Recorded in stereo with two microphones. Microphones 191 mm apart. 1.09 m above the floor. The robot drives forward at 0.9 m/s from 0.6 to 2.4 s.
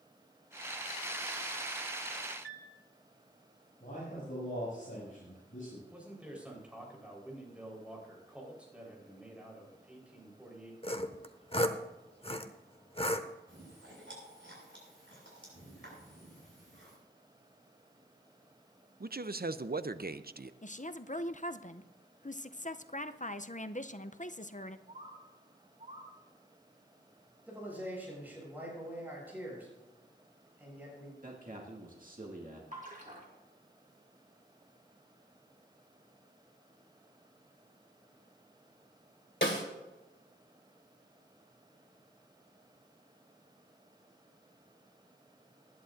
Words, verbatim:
Why has the law sanctioned this? Wasn't there some talk about Whitneyville Walker Colts that had been made out of eighteen forty-eight? Which of us has the weather gauge, do you? If she has a brilliant husband, whose success gratifies her ambition and places her in a... Civilization should wipe away our tears, and yet we... That captain was a silly ad.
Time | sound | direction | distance
2.4 | a piano | 80° right | 4.5 m
3.8 | a man speaking | 45° left (ahead or behind) | 6.5 m
5.9 | a man speaking | 5° right (ahead or behind) | 4 m
10.8 | sawing | 30° left (ahead or behind) | 0.8 m
13.5 | chewing | 80° right | 6.5 m
19.0 | a man speaking | 55° right (ahead or behind) | 0.5 m
20.6 | a woman speaking | 40° left (ahead or behind) | 0.6 m
24.9 | a bird | 45° right (ahead or behind) | 7.5 m
27.5 | a man speaking | 10° right (ahead or behind) | 7 m
31.2 | a man speaking | 45° right (ahead or behind) | 1.9 m
32.7 | a splash | 45° right (ahead or behind) | 5 m
39.4 | a snare drum | 80° left | 2 m